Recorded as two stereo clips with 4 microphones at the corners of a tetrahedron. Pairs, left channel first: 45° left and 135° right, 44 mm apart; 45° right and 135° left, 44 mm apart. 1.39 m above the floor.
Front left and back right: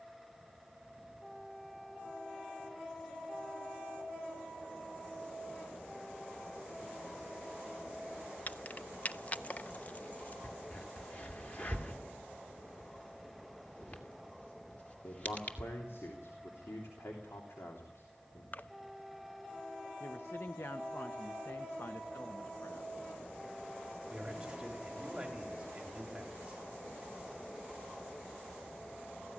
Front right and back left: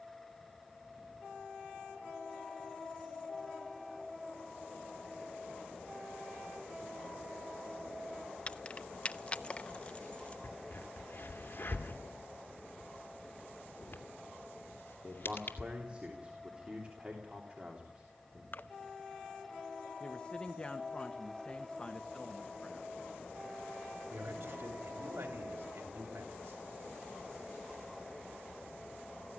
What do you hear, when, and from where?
8.5 s keys jangling: 10° left, 0.6 m
10.4 s a crack: 5° right, 2.5 m
15.0 s a man speaking: 70° left, 3 m
18.5 s a splash: 5° right, 0.6 m
20.0 s a woman speaking: 25° left, 0.9 m
24.1 s a man speaking: 155° left, 4.5 m